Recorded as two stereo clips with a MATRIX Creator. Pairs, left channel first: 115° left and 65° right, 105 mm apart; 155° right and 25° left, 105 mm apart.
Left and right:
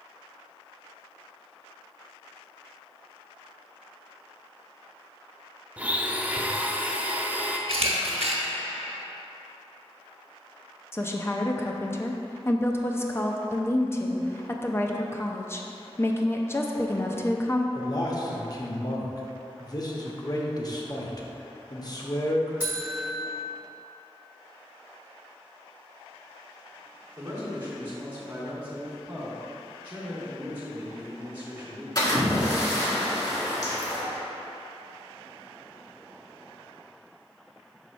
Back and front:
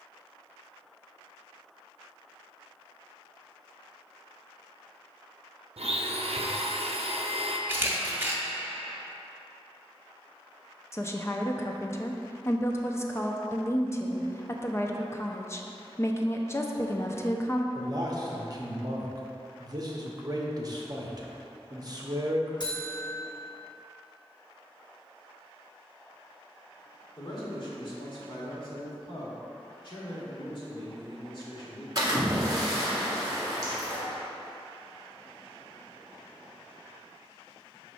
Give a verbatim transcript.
So she hired a carpenter and built what is called a lean-to at the right of her cottage, making it just big enough to accommodate. Alas, my King Mark, this is a great despite, and swear... The resolution is sponsored by Representative Park, Chairman of the Municipal Administration.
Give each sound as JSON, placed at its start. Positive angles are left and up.
{"t": 5.8, "sound": "a blender", "azimuth_deg": 10, "distance_m": 0.5}
{"t": 7.7, "sound": "a camera shutter", "azimuth_deg": -45, "distance_m": 0.8}
{"t": 10.9, "sound": "a woman speaking", "azimuth_deg": 160, "distance_m": 0.5}
{"t": 17.8, "sound": "a man speaking", "azimuth_deg": 65, "distance_m": 0.8}
{"t": 22.6, "sound": "a buzzer", "azimuth_deg": -135, "distance_m": 1.7}
{"t": 27.2, "sound": "a man speaking", "azimuth_deg": -140, "distance_m": 1.6}
{"t": 31.9, "sound": "a splash", "azimuth_deg": 70, "distance_m": 1.7}